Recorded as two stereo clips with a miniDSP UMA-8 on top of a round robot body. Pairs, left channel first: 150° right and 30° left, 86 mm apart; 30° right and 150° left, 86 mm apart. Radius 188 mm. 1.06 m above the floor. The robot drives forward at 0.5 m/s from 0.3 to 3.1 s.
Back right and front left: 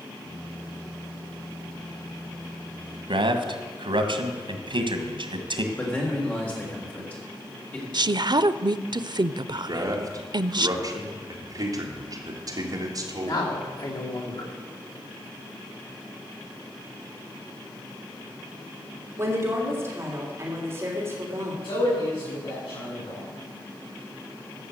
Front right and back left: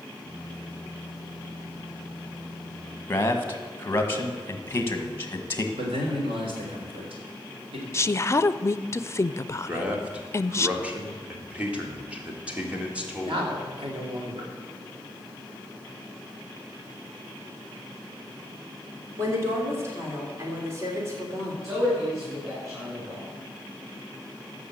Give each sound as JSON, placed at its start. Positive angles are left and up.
{"t": 3.1, "sound": "a man speaking", "azimuth_deg": 35, "distance_m": 1.8}
{"t": 5.8, "sound": "a man speaking", "azimuth_deg": 140, "distance_m": 3.5}
{"t": 7.9, "sound": "a woman speaking", "azimuth_deg": 20, "distance_m": 0.7}
{"t": 9.7, "sound": "a man speaking", "azimuth_deg": 75, "distance_m": 2.0}
{"t": 13.2, "sound": "a man speaking", "azimuth_deg": 170, "distance_m": 2.5}
{"t": 19.2, "sound": "a woman speaking", "azimuth_deg": 90, "distance_m": 3.5}
{"t": 21.6, "sound": "a man speaking", "azimuth_deg": -155, "distance_m": 7.0}